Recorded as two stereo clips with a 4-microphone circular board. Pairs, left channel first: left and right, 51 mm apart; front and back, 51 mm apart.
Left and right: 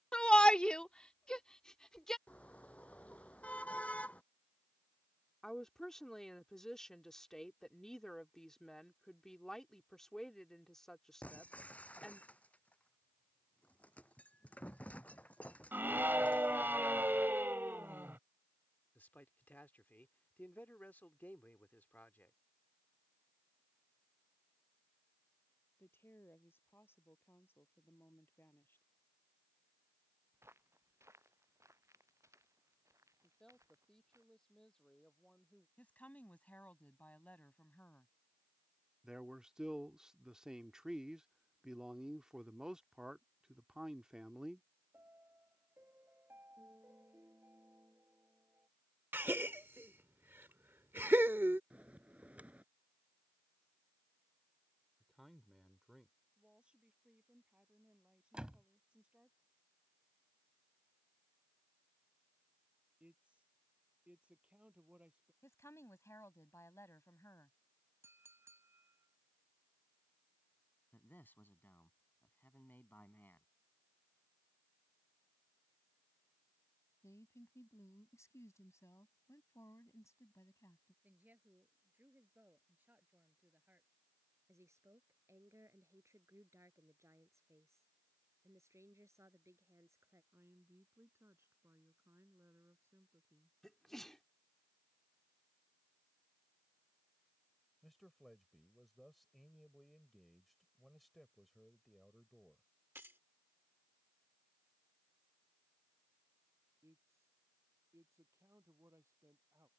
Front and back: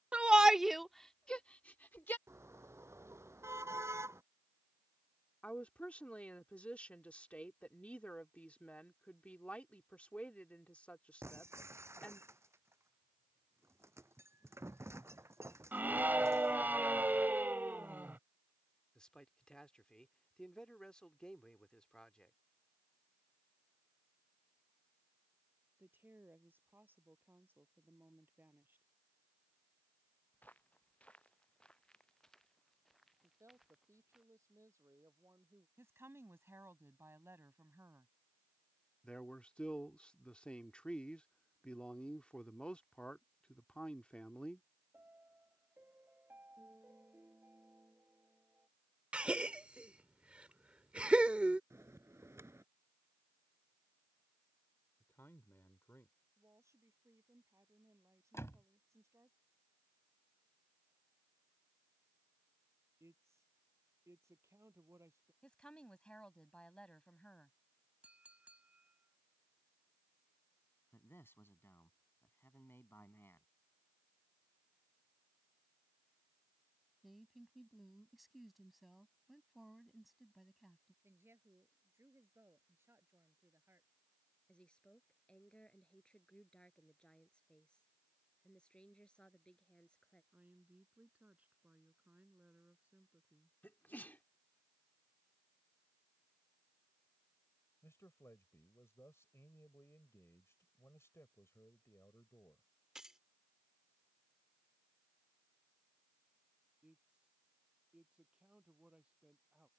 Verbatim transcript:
Who are you? Get, get. I was personally in a position to state that neither of these men could be lightly persuaded into such a step, and despite catastrophe, the inventor wrestled gamely with his project. The terror of his possible counsel for the moment vanished. He felt the featureless misery of one who... His coming was heralded by a letter from her. There were still the same trees, belonging for the most part to the pine family. The kind man drinks. The walls should be free from pattern and light and color, since dark... It's... it's account of what I spent... His coming was heralded by a letter from her. That this was a dome of heaven made by man. They, Pinkney Bloom, excused himself, went forward and stood by the captive. Then Jehu drew his bow and shot Joram through the heart. As he spoke, anger and hatred grew dark in the giant's face, and the stranger saw the big hands clench. I am deeply touched by your kind letter of sympathy. Mister Fledgeby was thus amiably engaged when a step was heard at the outer door. It's... it's account of what I spent out.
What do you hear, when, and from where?
0.1 s a shout: 145° left; by 2.2 s 15° left
2.3 s a car horn: 155° left
5.4 s a woman speaking: 20° left
11.2 s breaking glass: 150° left
15.7 s a scream: 130° right
18.9 s a man speaking: 65° left
25.8 s a woman speaking: 130° left
30.3 s footsteps: 55° right; by 34.2 s 95° right
33.2 s a woman speaking: 170° left
35.8 s a woman speaking: 150° left
39.0 s a man speaking: 30° right
44.9 s a piano: 130° right
49.1 s a gasp: 120° right
51.7 s a bell: 150° right
55.0 s a man speaking: straight ahead
56.4 s a woman speaking: 160° right
58.3 s a door slam: 20° right
63.0 s a man speaking: 155° right
65.4 s a woman speaking: 70° left
68.0 s a clink: 115° right
70.9 s a man speaking: 40° left
77.0 s a woman speaking: 90° left
81.0 s a woman speaking: 145° right
84.5 s a woman speaking: 70° right
90.3 s a woman speaking: 120° right
93.6 s a sneeze: 10° left
97.8 s a man speaking: straight ahead
103.0 s keys jangling: 105° right
106.8 s a man speaking: 110° right